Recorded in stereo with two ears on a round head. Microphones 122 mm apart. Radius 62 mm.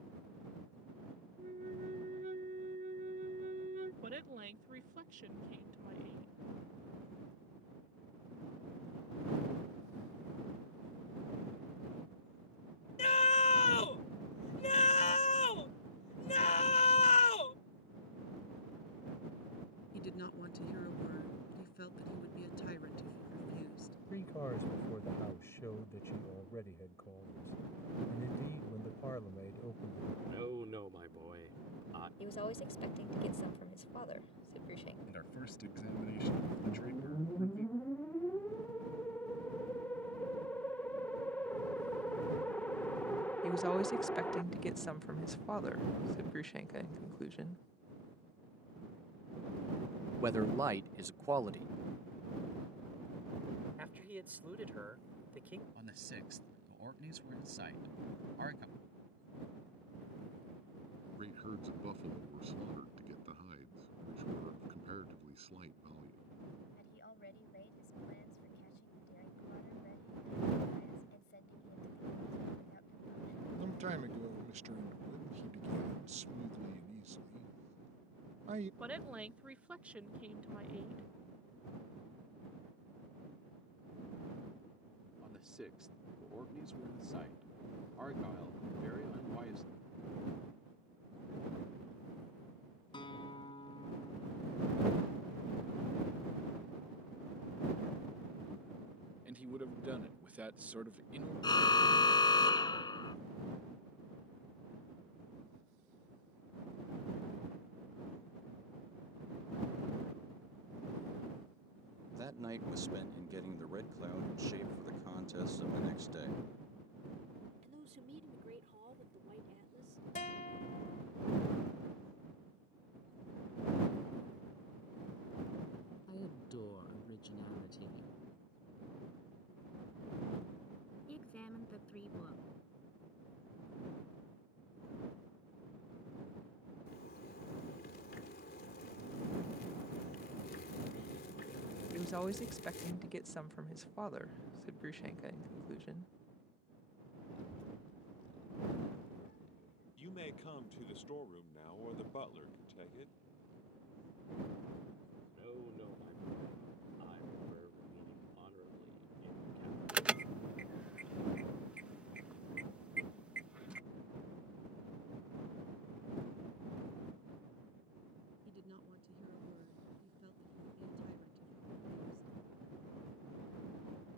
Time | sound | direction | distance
1.4 | a flute | 50° right (ahead or behind) | ?
4.0 | a woman speaking | 65° right (ahead or behind) | ?
13.0 | a scream | 50° left (ahead or behind) | ?
19.9 | a woman speaking | 70° left (ahead or behind) | ?
24.1 | a man speaking | 20° left (ahead or behind) | ?
30.2 | a man speaking | 30° right (ahead or behind) | ?
32.2 | a woman speaking | 45° left (ahead or behind) | ?
35.1 | a man speaking | 85° left | ?
36.7 | a whoosh | 10° left (ahead or behind) | ?
43.4 | a woman speaking | 5° left (ahead or behind) | ?
50.2 | a man speaking | 20° right (ahead or behind) | ?
53.8 | a man speaking | 15° right (ahead or behind) | ?
55.8 | a man speaking | 80° right | ?
61.2 | a man speaking | 45° right (ahead or behind) | ?
66.8 | a woman speaking | 80° left | ?
73.6 | a man speaking | 55° right (ahead or behind) | ?
78.8 | a woman speaking | 10° right (ahead or behind) | ?
85.2 | a man speaking | 5° right (ahead or behind) | ?
92.9 | a guitar | 35° left (ahead or behind) | ?
99.2 | a man speaking | 10° right (ahead or behind) | ?
101.4 | a car horn | 35° left (ahead or behind) | ?
112.1 | a man speaking | 25° right (ahead or behind) | ?
117.6 | a man speaking | 50° right (ahead or behind) | ?
120.2 | a guitar | 50° left (ahead or behind) | ?
126.1 | a woman speaking | 30° left (ahead or behind) | ?
131.1 | a woman speaking | 10° left (ahead or behind) | ?
136.9 | a zipper | 75° left (ahead or behind) | ?
141.9 | a woman speaking | centre (ahead or behind) | ?
147.3 | a child speaking | 70° left (ahead or behind) | ?
150.0 | a man speaking | 40° left (ahead or behind) | ?
155.3 | a man speaking | 50° right (ahead or behind) | ?
159.9 | an alarm | 10° right (ahead or behind) | ?
168.4 | a woman speaking | 40° right (ahead or behind) | ?